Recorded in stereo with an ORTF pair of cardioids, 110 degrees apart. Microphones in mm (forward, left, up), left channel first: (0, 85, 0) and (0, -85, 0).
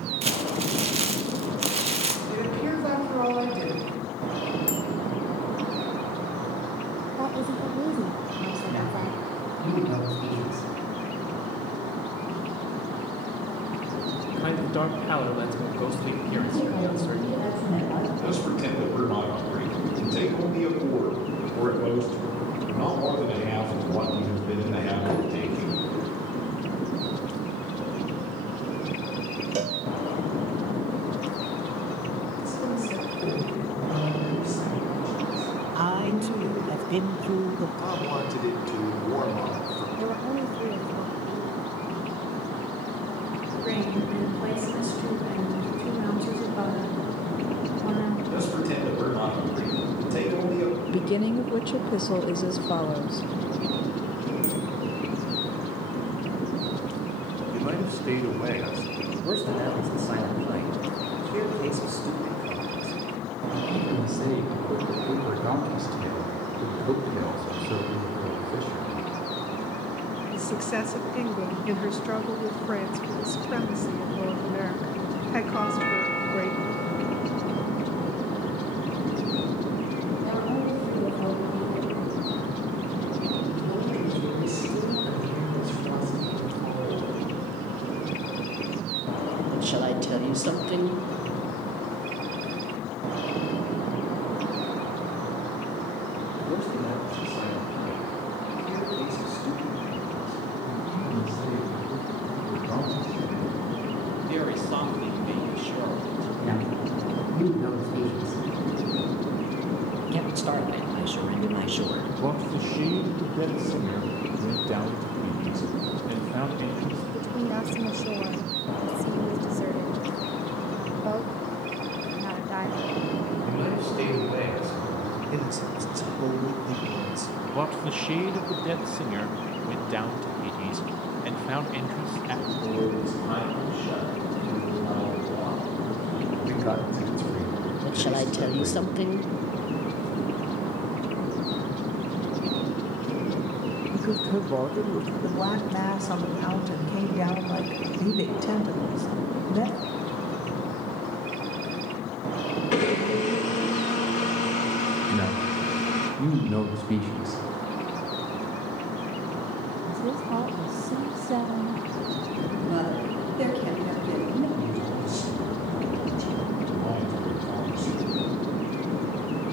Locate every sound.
0.2 s crumpling: 40° right, 1.3 m
2.3 s a woman speaking: 30° right, 5 m
4.7 s a bicycle bell: 15° right, 2.5 m
7.2 s a woman speaking: 25° right, 1.0 m
8.7 s a man speaking: 40° right, 6 m
14.3 s a man speaking: 30° left, 2.5 m
16.3 s a woman speaking: 30° left, 6 m
18.2 s a man speaking: 5° right, 7 m
25.1 s a sliding door: 5° left, 8 m
29.6 s a cowbell: 50° right, 0.7 m
32.4 s a woman speaking: 15° left, 3.5 m
35.8 s a man speaking: 40° right, 0.6 m
37.8 s a man speaking: 20° left, 2.5 m
40.0 s a woman speaking: 35° right, 1.3 m
43.6 s a woman speaking: 10° right, 4 m
48.3 s a man speaking: 15° right, 6 m
50.9 s a woman speaking: 30° left, 0.7 m
54.4 s a bicycle bell: 20° right, 5.5 m
57.5 s a man speaking: 15° right, 2 m
59.2 s a man speaking: 15° right, 3 m
63.5 s a man speaking: 25° right, 3.5 m
70.3 s a woman speaking: 5° left, 1.0 m
75.5 s a doorbell: 10° left, 2.5 m
80.2 s a woman speaking: 30° left, 6.5 m
83.5 s a woman speaking: 70° right, 4.5 m
89.5 s a woman speaking: 50° right, 2 m
96.5 s a man speaking: 45° left, 2.5 m
100.7 s a man speaking: 5° right, 5.5 m
104.3 s a woman speaking: 45° right, 2 m
106.4 s a man speaking: 15° right, 7 m
110.1 s a man speaking: 40° right, 1.6 m
112.2 s a man speaking: 20° right, 1.0 m
117.1 s a woman speaking: 15° right, 1.1 m
123.5 s a man speaking: 45° right, 4.5 m
125.3 s a man speaking: 45° right, 1.5 m
127.5 s a man speaking: 5° right, 0.8 m
132.5 s a man speaking: 10° left, 6 m
136.4 s a man speaking: 10° right, 3 m
137.8 s a woman speaking: 50° left, 0.7 m
143.9 s a man speaking: 10° right, 0.5 m
145.2 s a woman speaking: 20° left, 2 m
152.7 s a blender: 45° left, 2 m
155.1 s a man speaking: straight ahead, 1.8 m
159.8 s a woman speaking: 45° right, 0.5 m
162.6 s a woman speaking: 40° right, 3.5 m
164.6 s a man speaking: 20° right, 7.5 m